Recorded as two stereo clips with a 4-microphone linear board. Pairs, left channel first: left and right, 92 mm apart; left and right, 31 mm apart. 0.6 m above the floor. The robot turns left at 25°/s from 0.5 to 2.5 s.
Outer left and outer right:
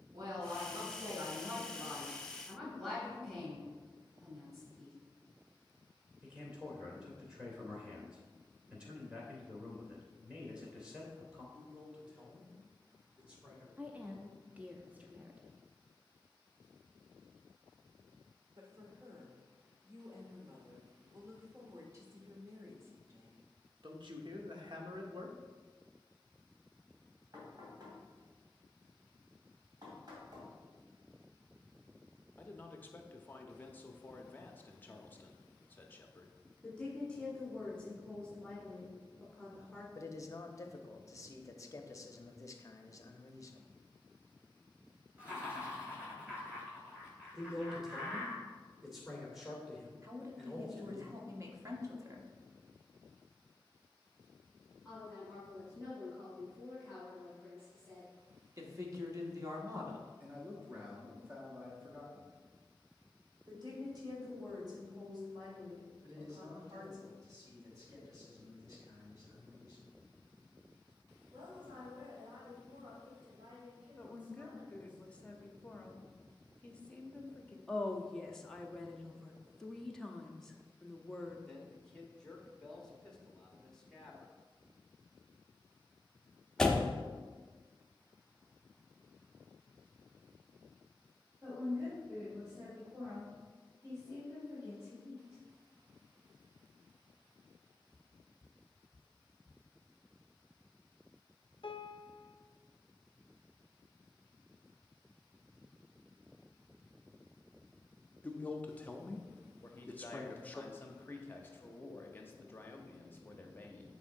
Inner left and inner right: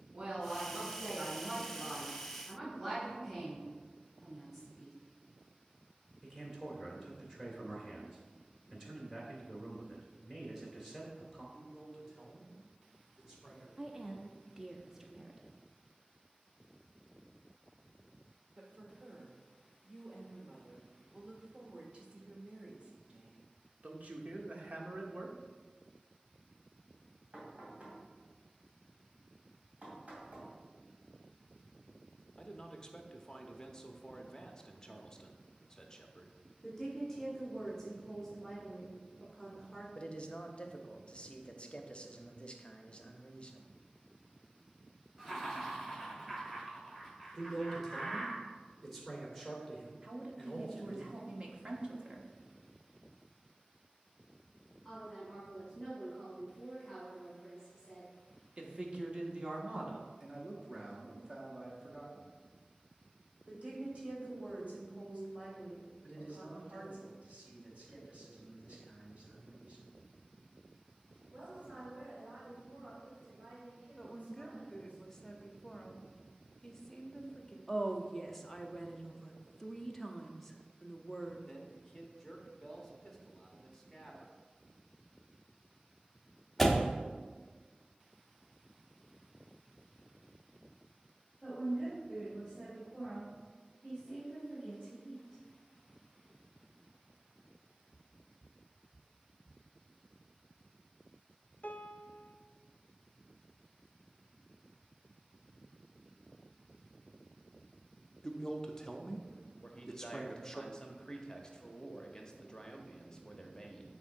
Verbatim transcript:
Well, I must say I'm much obliged, and I'm glad you came, announced the bee. He came toward her and took the tray from her hands, and turning back into the room with it, made as if to set it upon the roll to tell him. I am, dear Mister Meredith. But for her, you and her mother will look forward to see her married, C J. Don't you hear the hammer at work? I did not expect to find events so far advanced in Charleston, said Shepherd. The dignity of the words imposed mightily upon the heart. But it is not difficult to see that skepticism of this kind is unreasonable. The old tongue, it sprang up sharp to him. How would it be if you were to help me make friends with her? Otto Van Markowitz, no one called him poor coward, the prince said. It figured in the Armada. And I looked round and found I had forgotten. The dignity of the words imposed mightily. But it is not difficult to see that skepticism of this kind is unreasonable. Well, was I aware that I was more uplifted by the But when Gutenberg was there before him, he seemed to forget. Oh, yes, I read it over three times, and the word. Then the kid jerked Bell's pistol out of its scabbard. But when good food was set before him, he seemed to forget to eat. Do we all to tell me? Where he desired to find some pretext for war against the Dryopians for their bane.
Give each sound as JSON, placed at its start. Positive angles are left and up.
{"t": 0.1, "sound": "a woman speaking", "azimuth_deg": -130, "distance_m": 3.0}
{"t": 6.2, "sound": "a man speaking", "side_deg": -10, "distance_m": 2.5}
{"t": 11.5, "sound": "a man speaking", "side_deg": -15, "distance_m": 1.9}
{"t": 13.8, "sound": "a woman speaking", "side_deg": -15, "distance_m": 0.6}
{"t": 18.6, "sound": "a woman speaking", "side_deg": -35, "distance_m": 1.5}
{"t": 23.8, "sound": "a man speaking", "side_deg": -55, "distance_m": 1.1}
{"t": 27.3, "sound": "knocking", "side_deg": -50, "distance_m": 2.0}
{"t": 32.4, "sound": "a man speaking", "side_deg": 20, "distance_m": 0.8}
{"t": 36.6, "sound": "a woman speaking", "side_deg": 10, "distance_m": 1.7}
{"t": 40.0, "sound": "a man speaking", "side_deg": 35, "distance_m": 0.7}
{"t": 45.2, "sound": "laughter", "side_deg": -15, "distance_m": 3.5}
{"t": 47.4, "sound": "a man speaking", "side_deg": -5, "distance_m": 2.5}
{"t": 50.0, "sound": "a woman speaking", "side_deg": -35, "distance_m": 1.1}
{"t": 54.9, "sound": "a woman speaking", "side_deg": -20, "distance_m": 3.5}
{"t": 58.6, "sound": "a man speaking", "side_deg": -35, "distance_m": 1.2}
{"t": 60.2, "sound": "a man speaking", "side_deg": -20, "distance_m": 1.3}
{"t": 63.5, "sound": "a woman speaking", "side_deg": -45, "distance_m": 3.5}
{"t": 66.0, "sound": "a man speaking", "side_deg": -45, "distance_m": 3.5}
{"t": 71.3, "sound": "a woman speaking", "side_deg": -50, "distance_m": 3.0}
{"t": 74.0, "sound": "a woman speaking", "side_deg": 15, "distance_m": 0.9}
{"t": 77.7, "sound": "a woman speaking", "side_deg": 5, "distance_m": 0.7}
{"t": 81.5, "sound": "a man speaking", "side_deg": 5, "distance_m": 1.2}
{"t": 86.6, "sound": "a door slam", "side_deg": 5, "distance_m": 0.7}
{"t": 91.4, "sound": "a woman speaking", "side_deg": -25, "distance_m": 3.0}
{"t": 97.9, "sound": "footsteps", "side_deg": -5, "distance_m": 1.1}
{"t": 101.6, "sound": "a piano", "side_deg": 65, "distance_m": 0.5}
{"t": 108.2, "sound": "a man speaking", "side_deg": 15, "distance_m": 0.6}
{"t": 109.6, "sound": "a man speaking", "side_deg": 25, "distance_m": 0.9}